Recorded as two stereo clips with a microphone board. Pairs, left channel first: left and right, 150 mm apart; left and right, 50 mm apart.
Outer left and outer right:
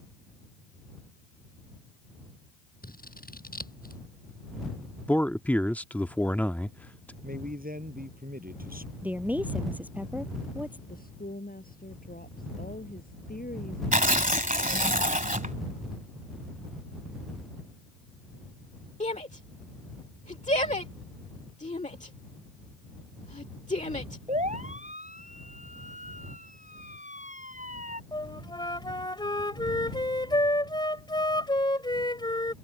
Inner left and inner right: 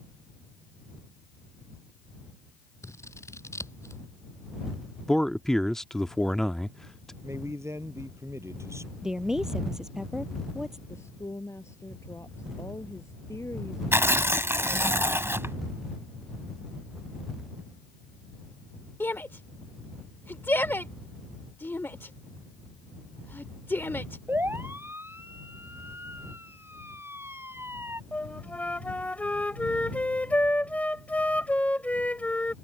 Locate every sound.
2.8 s scissors: 75° left (ahead or behind)
5.1 s a man speaking: 10° left (ahead or behind)
7.2 s a man speaking: 70° right (ahead or behind)
9.0 s a woman speaking: 10° right (ahead or behind)
10.9 s a woman speaking: 75° left (ahead or behind)
13.9 s tearing paper: 60° right (ahead or behind)
19.0 s a shout: 50° left (ahead or behind)
24.3 s a siren: 50° right (ahead or behind); by 28.0 s 55° right (ahead or behind)
28.1 s a flute: 30° left (ahead or behind)